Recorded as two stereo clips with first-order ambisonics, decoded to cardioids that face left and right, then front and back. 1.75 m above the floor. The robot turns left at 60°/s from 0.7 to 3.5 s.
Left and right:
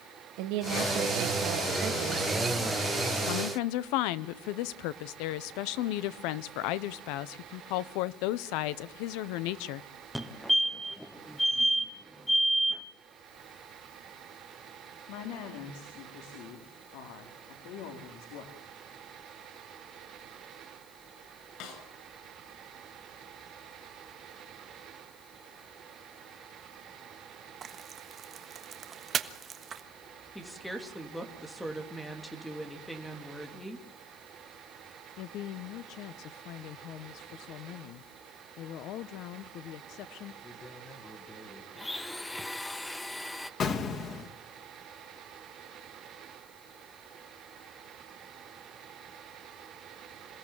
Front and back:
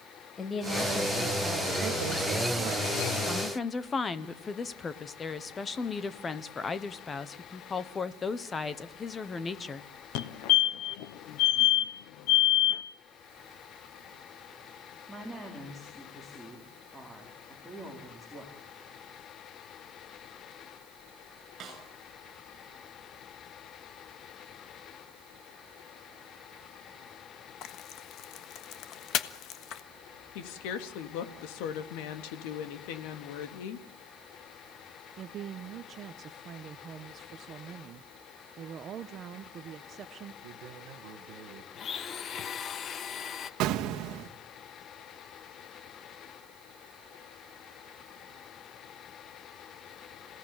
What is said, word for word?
Common friends are fine, but for this purpose there is special need of friends for either spouse who can call forth those sides of his or her nature. My manners, you perceive, are at the always work. He scarcely looked the sort of man to do anything unworthy. There being no chance of finding homes for so many, they were all drowned with the exception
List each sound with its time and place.
0.4 s a woman speaking: 75° right, 3 m; by 2.9 s 155° left, 3 m
3.3 s a woman speaking: 85° left, 1.2 m; by 9.9 s 75° left, 1.2 m
10.2 s a fire alarm: straight ahead, 1.6 m
15.1 s a woman speaking: 90° left, 4.5 m
21.6 s a snare drum: 125° left, 7 m
27.6 s frying: 30° right, 1.4 m
30.4 s a woman speaking: straight ahead, 3 m
35.2 s a woman speaking: 125° left, 1.1 m
40.4 s a man speaking: 175° left, 2 m
41.8 s a blender: 10° left, 0.8 m
43.6 s an explosion: 150° left, 2.0 m